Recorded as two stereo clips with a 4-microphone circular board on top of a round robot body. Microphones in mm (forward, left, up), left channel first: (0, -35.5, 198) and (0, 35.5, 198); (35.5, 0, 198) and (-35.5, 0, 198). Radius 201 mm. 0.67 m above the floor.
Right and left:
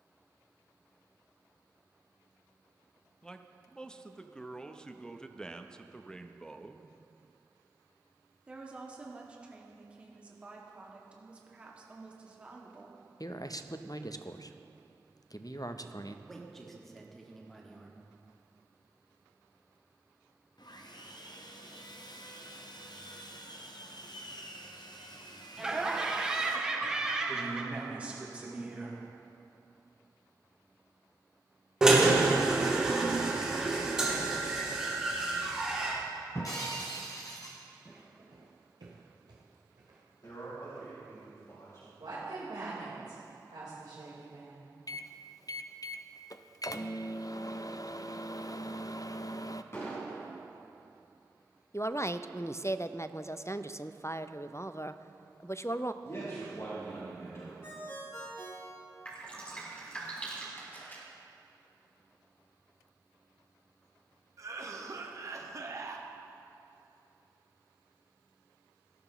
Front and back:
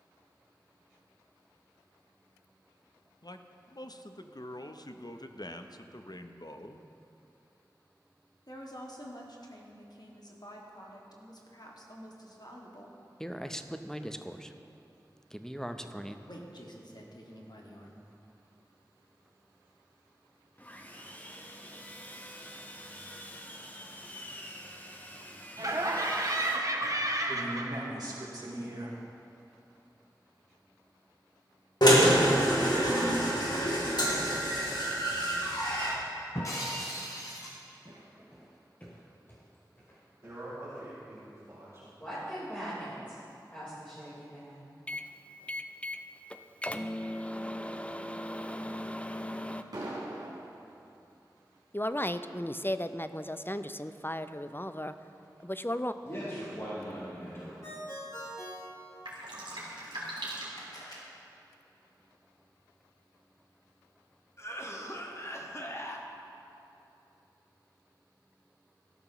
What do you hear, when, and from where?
3.2 s a man speaking: 15° right, 0.8 m
8.5 s a woman speaking: 15° left, 2 m
13.2 s a man speaking: 85° right, 0.8 m
16.3 s a man speaking: 5° right, 1.8 m
20.6 s sawing: 70° right, 0.7 m
25.6 s laughter: 165° left, 1.6 m
27.3 s a man speaking: 160° left, 3 m
31.8 s a drill: 10° left, 2.5 m
36.4 s breaking glass: 50° right, 0.9 m
37.9 s footsteps: 175° left, 0.7 m; by 41.2 s 50° left, 3.5 m
40.2 s a man speaking: 130° right, 3.5 m
42.0 s a woman speaking: 70° left, 4 m
44.9 s a microwave: 70° right, 0.6 m
49.7 s an explosion: 145° right, 2 m
51.7 s a woman speaking: 55° right, 0.6 m
56.0 s a man speaking: 50° right, 3 m
57.6 s a ringtone: 40° right, 3.5 m
59.0 s dripping: 165° right, 2 m
60.6 s a camera shutter: 30° right, 2.5 m
64.4 s a cough: 50° left, 1.6 m